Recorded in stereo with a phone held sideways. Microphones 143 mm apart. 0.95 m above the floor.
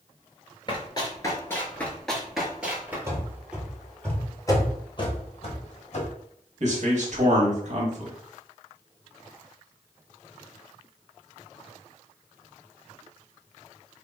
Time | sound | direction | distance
0.7 | running footsteps | 35° left (ahead or behind) | 1.0 m
3.1 | running footsteps | 20° right (ahead or behind) | 1.0 m
6.6 | a man speaking | 55° right (ahead or behind) | 1.0 m